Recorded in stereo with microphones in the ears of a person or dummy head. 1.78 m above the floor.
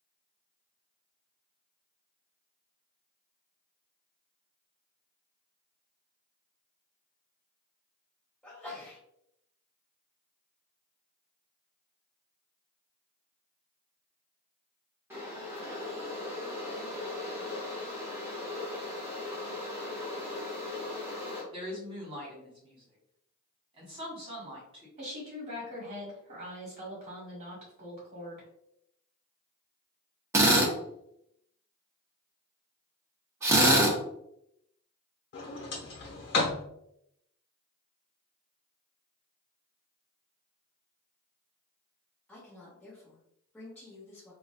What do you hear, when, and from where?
8.4 s a sneeze: 5° left (ahead or behind), 1.9 m
15.1 s boiling: 10° right (ahead or behind), 1.6 m
21.5 s a woman speaking: 35° right (ahead or behind), 1.9 m
25.0 s a woman speaking: 45° right (ahead or behind), 1.4 m
30.3 s a drill: 15° right (ahead or behind), 0.6 m
35.3 s a sliding door: 60° left (ahead or behind), 1.0 m
42.3 s a woman speaking: 5° left (ahead or behind), 0.9 m